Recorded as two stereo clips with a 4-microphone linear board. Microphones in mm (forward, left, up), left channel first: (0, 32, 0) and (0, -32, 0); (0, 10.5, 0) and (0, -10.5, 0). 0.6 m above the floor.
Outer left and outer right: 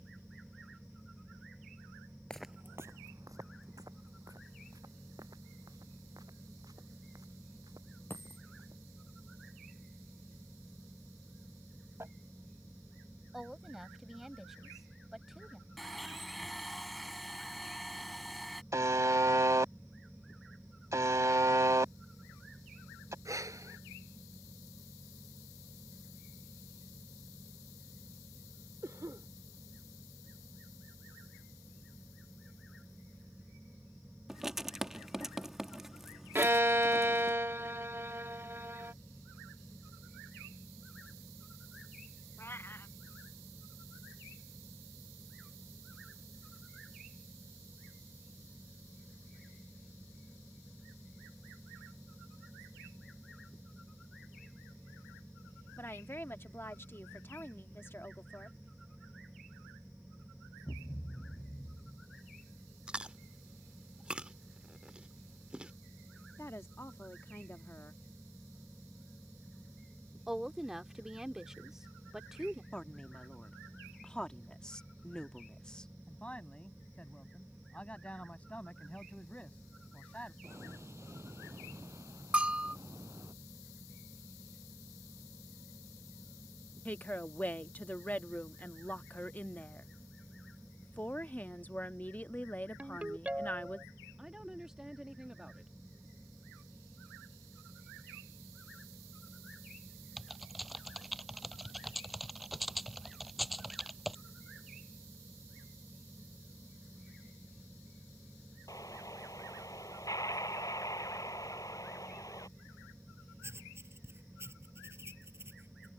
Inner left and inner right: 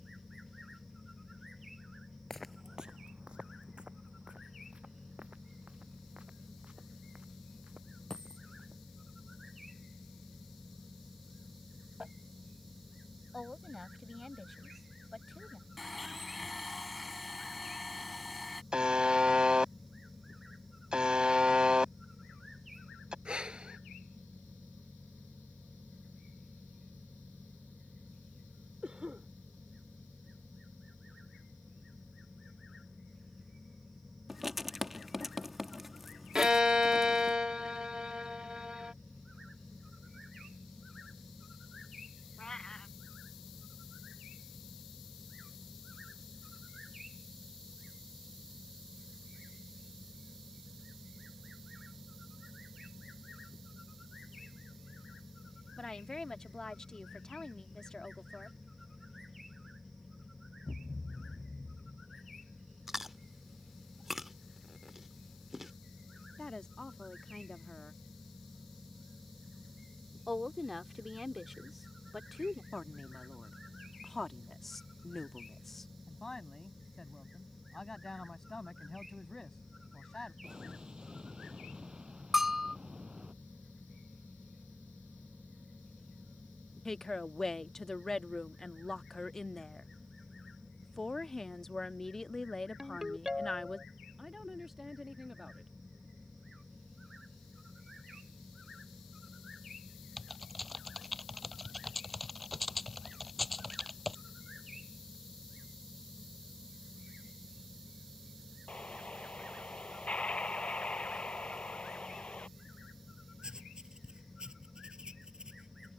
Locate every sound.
2.3 s footsteps: 15° left (ahead or behind); by 8.8 s 75° right (ahead or behind)
8.1 s a dropped coin: 35° left (ahead or behind)
12.0 s crumpling: 45° right (ahead or behind)
13.3 s a woman speaking: 5° right (ahead or behind)
15.8 s a blender: centre (ahead or behind)
18.7 s a buzzer: 55° right (ahead or behind)
23.2 s breathing: 60° right (ahead or behind)
28.8 s a cough: 60° right (ahead or behind)
34.3 s writing: 5° right (ahead or behind)
36.4 s a violin: 40° right (ahead or behind)
42.4 s a cat meowing: 35° left (ahead or behind)
55.8 s a woman speaking: 35° left (ahead or behind)
60.7 s a thud: 30° left (ahead or behind)
62.9 s chewing: 15° right (ahead or behind)
66.4 s a woman speaking: 40° left (ahead or behind)
70.3 s a woman speaking: 10° right (ahead or behind)
72.7 s a woman speaking: 10° left (ahead or behind)
76.1 s a man speaking: 20° left (ahead or behind)
80.4 s an explosion: 45° right (ahead or behind)
82.3 s a bell: 20° right (ahead or behind)
86.8 s a woman speaking: 25° left (ahead or behind)
92.8 s a ringtone: 20° right (ahead or behind)
94.2 s a woman speaking: 10° right (ahead or behind)
100.2 s typing on a keyboard: centre (ahead or behind)
108.7 s an explosion: 65° left (ahead or behind)
113.4 s writing: 40° right (ahead or behind)